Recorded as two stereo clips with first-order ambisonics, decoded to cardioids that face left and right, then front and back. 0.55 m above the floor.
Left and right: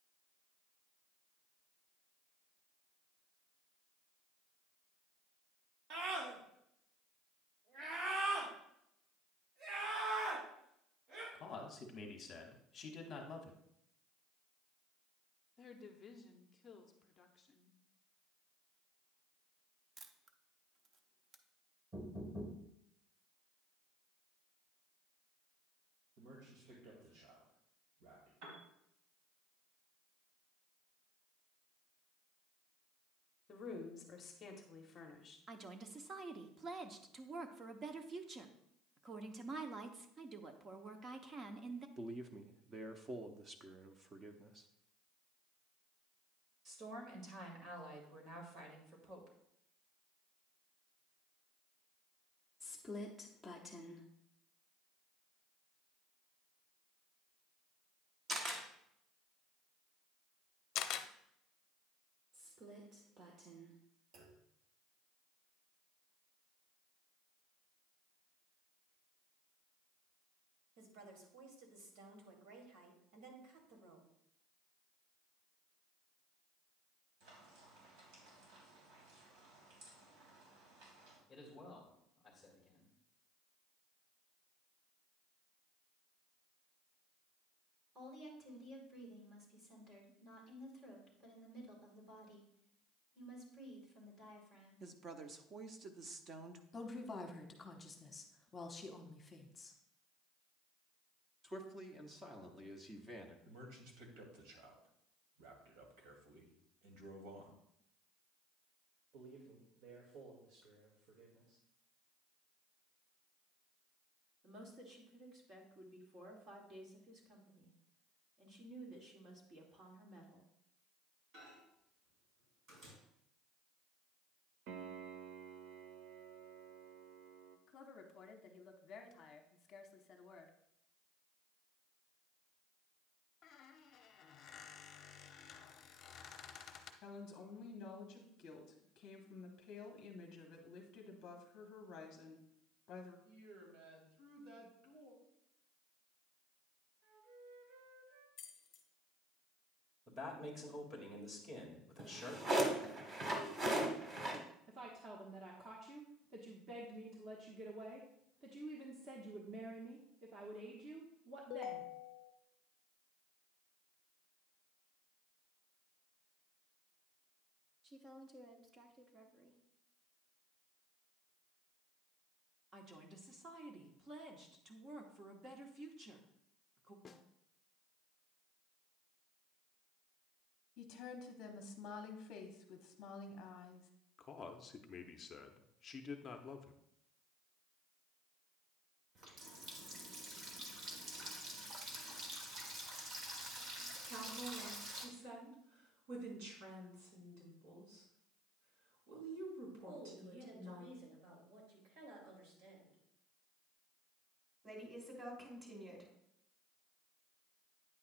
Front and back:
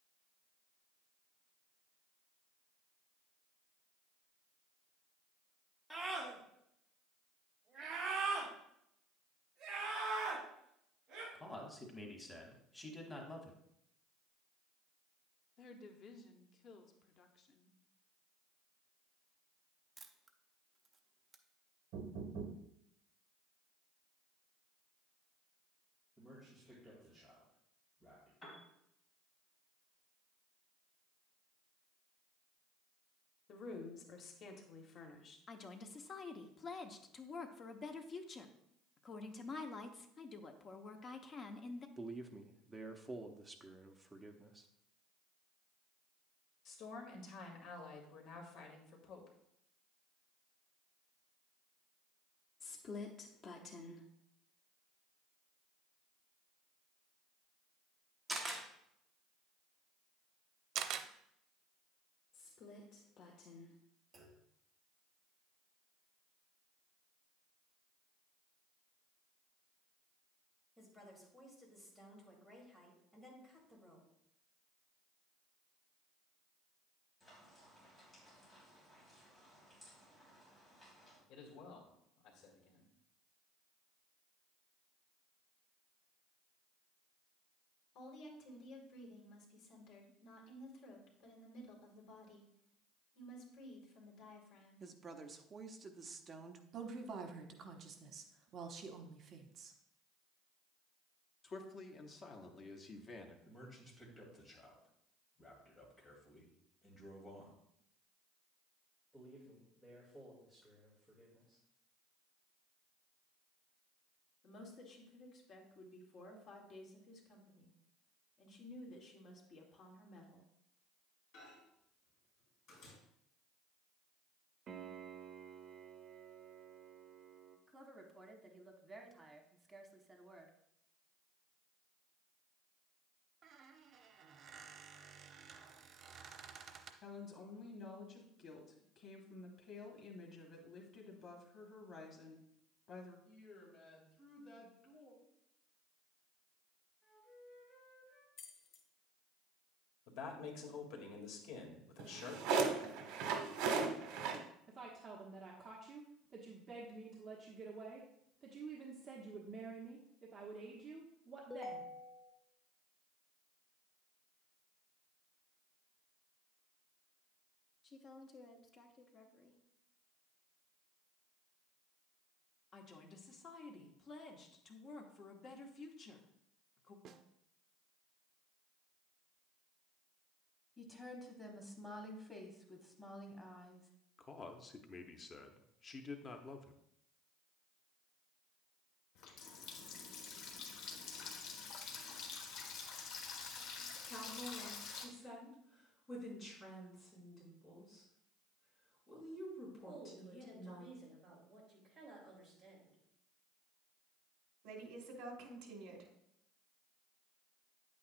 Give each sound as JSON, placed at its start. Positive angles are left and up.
{"t": 5.9, "sound": "a scream", "azimuth_deg": -90, "distance_m": 1.3}
{"t": 11.3, "sound": "a man speaking", "azimuth_deg": 70, "distance_m": 1.1}
{"t": 15.6, "sound": "a woman speaking", "azimuth_deg": 35, "distance_m": 0.8}
{"t": 20.0, "sound": "a camera shutter", "azimuth_deg": -125, "distance_m": 0.6}
{"t": 21.9, "sound": "knocking", "azimuth_deg": -160, "distance_m": 1.4}
{"t": 26.2, "sound": "a man speaking", "azimuth_deg": -85, "distance_m": 2.0}
{"t": 28.4, "sound": "a piano", "azimuth_deg": -75, "distance_m": 3.0}
{"t": 33.5, "sound": "a woman speaking", "azimuth_deg": 40, "distance_m": 1.1}
{"t": 35.5, "sound": "a woman speaking", "azimuth_deg": -40, "distance_m": 0.7}
{"t": 42.0, "sound": "a man speaking", "azimuth_deg": -110, "distance_m": 0.6}
{"t": 46.6, "sound": "a woman speaking", "azimuth_deg": -35, "distance_m": 2.0}
{"t": 52.6, "sound": "a woman speaking", "azimuth_deg": 0, "distance_m": 0.9}
{"t": 58.3, "sound": "a camera shutter", "azimuth_deg": -110, "distance_m": 1.2}
{"t": 60.8, "sound": "a camera shutter", "azimuth_deg": 135, "distance_m": 0.6}
{"t": 62.3, "sound": "a woman speaking", "azimuth_deg": -40, "distance_m": 1.3}
{"t": 64.1, "sound": "a clunk", "azimuth_deg": -105, "distance_m": 1.8}
{"t": 70.8, "sound": "a woman speaking", "azimuth_deg": -80, "distance_m": 2.5}
{"t": 77.2, "sound": "frying", "azimuth_deg": -75, "distance_m": 3.0}
{"t": 81.3, "sound": "a man speaking", "azimuth_deg": 10, "distance_m": 2.0}
{"t": 88.0, "sound": "a woman speaking", "azimuth_deg": -25, "distance_m": 2.5}
{"t": 94.8, "sound": "a woman speaking", "azimuth_deg": -125, "distance_m": 0.7}
{"t": 96.7, "sound": "a woman speaking", "azimuth_deg": 150, "distance_m": 1.0}
{"t": 101.4, "sound": "a man speaking", "azimuth_deg": -20, "distance_m": 0.9}
{"t": 103.5, "sound": "a man speaking", "azimuth_deg": -75, "distance_m": 2.5}
{"t": 109.1, "sound": "a man speaking", "azimuth_deg": -90, "distance_m": 1.8}
{"t": 114.4, "sound": "a woman speaking", "azimuth_deg": -35, "distance_m": 1.7}
{"t": 121.3, "sound": "a microwave", "azimuth_deg": -35, "distance_m": 5.0}
{"t": 124.7, "sound": "a piano", "azimuth_deg": -120, "distance_m": 0.8}
{"t": 127.7, "sound": "a woman speaking", "azimuth_deg": 110, "distance_m": 0.9}
{"t": 133.4, "sound": "a squeak", "azimuth_deg": 135, "distance_m": 0.7}
{"t": 137.0, "sound": "a woman speaking", "azimuth_deg": 45, "distance_m": 1.3}
{"t": 143.2, "sound": "a woman speaking", "azimuth_deg": -65, "distance_m": 3.0}
{"t": 147.0, "sound": "a flute", "azimuth_deg": -75, "distance_m": 1.6}
{"t": 148.4, "sound": "keys jangling", "azimuth_deg": 40, "distance_m": 1.2}
{"t": 150.1, "sound": "a man speaking", "azimuth_deg": -5, "distance_m": 1.9}
{"t": 152.0, "sound": "a drawer", "azimuth_deg": -155, "distance_m": 1.3}
{"t": 154.7, "sound": "a woman speaking", "azimuth_deg": -125, "distance_m": 1.1}
{"t": 161.5, "sound": "a ringtone", "azimuth_deg": 75, "distance_m": 0.5}
{"t": 167.8, "sound": "a woman speaking", "azimuth_deg": -35, "distance_m": 0.8}
{"t": 172.7, "sound": "a woman speaking", "azimuth_deg": -40, "distance_m": 1.0}
{"t": 177.1, "sound": "a snare drum", "azimuth_deg": 150, "distance_m": 0.5}
{"t": 180.8, "sound": "a woman speaking", "azimuth_deg": 75, "distance_m": 0.9}
{"t": 184.2, "sound": "a man speaking", "azimuth_deg": 50, "distance_m": 0.7}
{"t": 189.2, "sound": "a running tap", "azimuth_deg": -30, "distance_m": 1.3}
{"t": 194.1, "sound": "a woman speaking", "azimuth_deg": -70, "distance_m": 4.5}
{"t": 199.8, "sound": "a woman speaking", "azimuth_deg": -105, "distance_m": 4.0}
{"t": 204.6, "sound": "a woman speaking", "azimuth_deg": -165, "distance_m": 2.5}